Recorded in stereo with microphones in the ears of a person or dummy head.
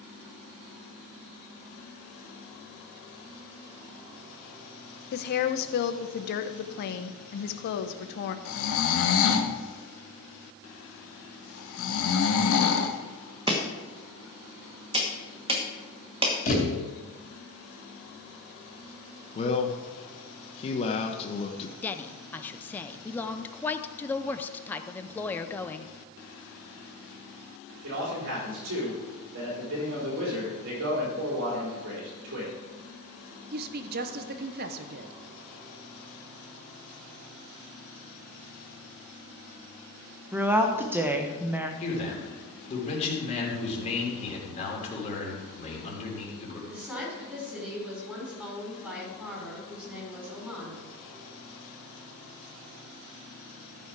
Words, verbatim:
His hair was filled with the dirt of the plain, and his clothes were torn. Well, he laughed and looked at... Denny, I should say, belonged quite to the worst type of employer going. It often happens, too, that at the bidding of the wizard, they go and pour water on the grave, twig. You speak just as the confessor did. Throughout the day, Mac... Hear them, the wretched man whose name he had now to learn lay underneath the ground. The site of this city was once owned by a farmer whose name was Oman.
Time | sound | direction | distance
5.1 | a woman speaking | 55° left (ahead or behind) | 0.7 m
8.4 | snoring | 70° left (ahead or behind) | 1.1 m
13.5 | chopping | 25° right (ahead or behind) | 1.3 m
16.4 | a thud | 40° left (ahead or behind) | 2.5 m
19.4 | a man speaking | 30° left (ahead or behind) | 0.8 m
21.8 | a woman speaking | 10° left (ahead or behind) | 0.7 m
27.8 | a man speaking | 65° right (ahead or behind) | 4.5 m
33.5 | a woman speaking | 55° right (ahead or behind) | 1.0 m
40.3 | a woman speaking | 10° right (ahead or behind) | 0.9 m
41.8 | a man speaking | 35° left (ahead or behind) | 3.5 m
46.7 | a woman speaking | 5° right (ahead or behind) | 5 m